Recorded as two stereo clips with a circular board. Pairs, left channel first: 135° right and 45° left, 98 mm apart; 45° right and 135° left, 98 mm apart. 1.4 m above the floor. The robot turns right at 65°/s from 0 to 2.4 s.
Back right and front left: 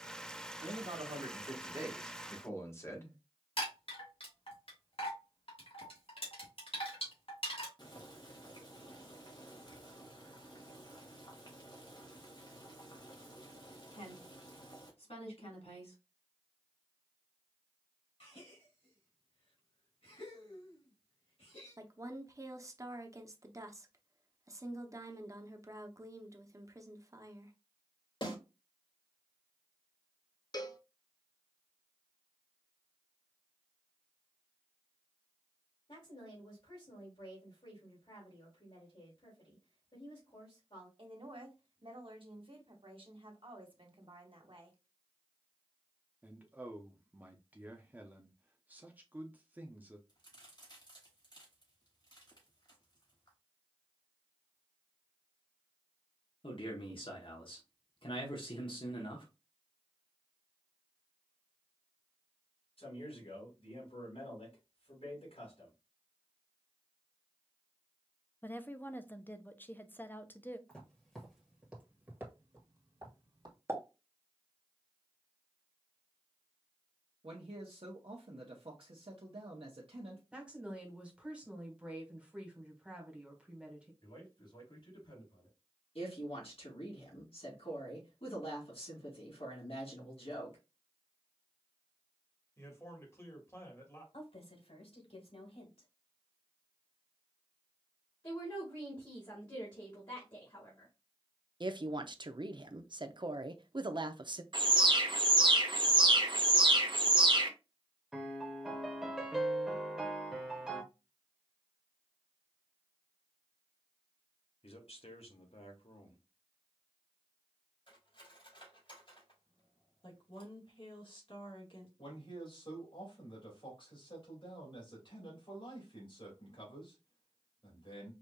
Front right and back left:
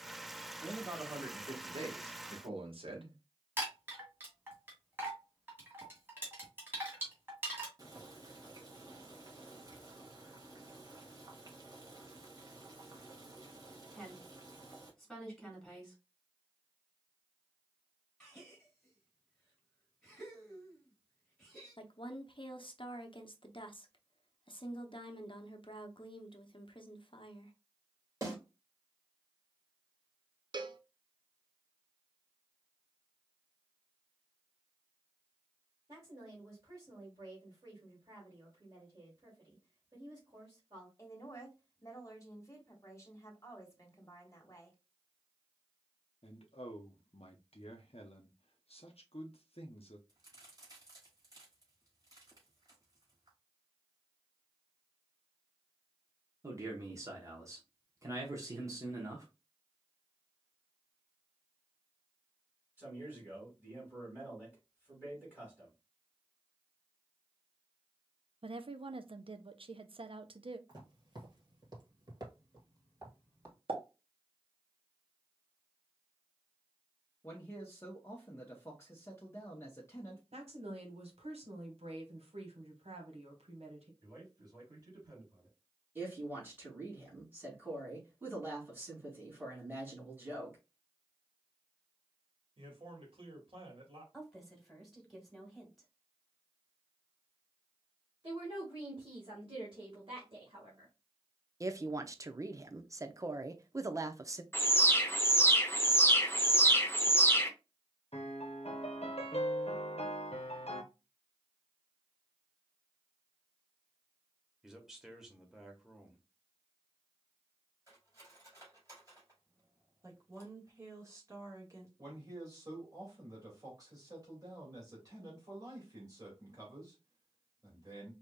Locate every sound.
0.6 s a man speaking: 45° left, 1.3 m; by 3.2 s 160° left, 1.3 m
3.6 s a chime: 155° right, 2 m
7.8 s boiling: 175° right, 1.2 m
13.9 s a woman speaking: 135° right, 3 m
18.2 s a gasp: 130° right, 1.8 m
21.8 s a woman speaking: 10° right, 0.7 m
28.2 s a snare drum: 170° right, 3 m
30.5 s a cowbell: 175° left, 0.5 m
35.9 s a woman speaking: 170° right, 3 m
41.0 s a woman speaking: 15° left, 1.3 m
46.2 s a man speaking: 30° right, 0.6 m
50.1 s a crack: 175° right, 3 m
56.4 s a man speaking: 165° right, 1.0 m
62.8 s a man speaking: 150° right, 2.5 m
68.4 s a woman speaking: 155° left, 0.5 m
70.7 s footsteps: 155° left, 1.9 m; by 73.6 s 75° left, 2 m
73.7 s a pop: 110° left, 1.0 m
77.2 s a man speaking: 20° left, 0.8 m
80.3 s a woman speaking: 125° left, 1.4 m
84.0 s a man speaking: 175° right, 3.5 m
86.0 s a woman speaking: 155° right, 2.5 m
92.6 s a man speaking: 165° left, 1.7 m
94.1 s a woman speaking: 135° right, 1.7 m
98.2 s a woman speaking: straight behind, 1.7 m
101.6 s a woman speaking: 80° left, 0.5 m
104.5 s an alarm: 20° left, 0.7 m
108.1 s a piano: 40° right, 0.8 m
114.6 s a man speaking: 140° right, 1.2 m
117.9 s cutlery clinking: 165° right, 3.5 m
120.0 s a woman speaking: 165° right, 1.6 m
122.0 s a man speaking: 170° right, 2.5 m